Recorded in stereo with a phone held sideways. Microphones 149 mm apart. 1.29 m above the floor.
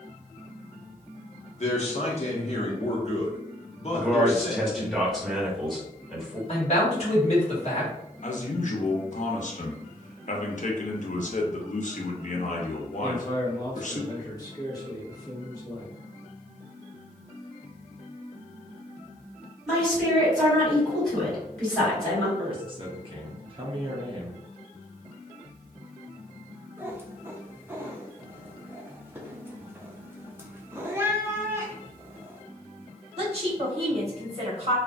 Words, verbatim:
Their sight and hearing were good, but regards tested Doc's manacles and for I'm bound to admit the fact. As usual, Coniston, having taken into his head that Lucy would be an ideal wife, the entire monster measured scarcely a film's life. My spirits are not equal to it. Besides, I'm unversed, said the king. Tell me your name. Let cheap bohemians consider cock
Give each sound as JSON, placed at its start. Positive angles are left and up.
{"t": 1.6, "sound": "a man speaking", "side_deg": 45, "distance_m": 1.0}
{"t": 3.9, "sound": "a man speaking", "side_deg": 0, "distance_m": 1.6}
{"t": 6.5, "sound": "a man speaking", "side_deg": 45, "distance_m": 1.1}
{"t": 8.2, "sound": "a man speaking", "side_deg": 55, "distance_m": 0.6}
{"t": 13.0, "sound": "a man speaking", "side_deg": 25, "distance_m": 0.9}
{"t": 19.7, "sound": "a woman speaking", "side_deg": 5, "distance_m": 1.8}
{"t": 22.4, "sound": "a man speaking", "side_deg": -35, "distance_m": 0.5}
{"t": 26.8, "sound": "a cat meowing", "side_deg": -15, "distance_m": 0.5}
{"t": 33.2, "sound": "a woman speaking", "side_deg": -45, "distance_m": 1.1}